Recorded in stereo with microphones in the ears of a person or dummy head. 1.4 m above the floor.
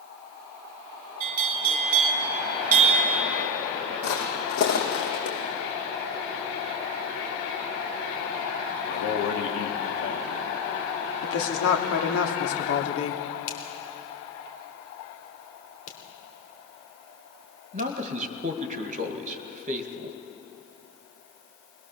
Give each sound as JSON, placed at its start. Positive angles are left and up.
{"t": 1.2, "sound": "a bell", "side_deg": -40, "distance_m": 2.0}
{"t": 4.0, "sound": "footsteps", "side_deg": 70, "distance_m": 5.0}
{"t": 8.9, "sound": "a man speaking", "side_deg": 60, "distance_m": 3.5}
{"t": 11.2, "sound": "a woman speaking", "side_deg": 80, "distance_m": 2.5}
{"t": 13.5, "sound": "a finger snap", "side_deg": 65, "distance_m": 3.5}
{"t": 17.7, "sound": "a man speaking", "side_deg": -40, "distance_m": 1.9}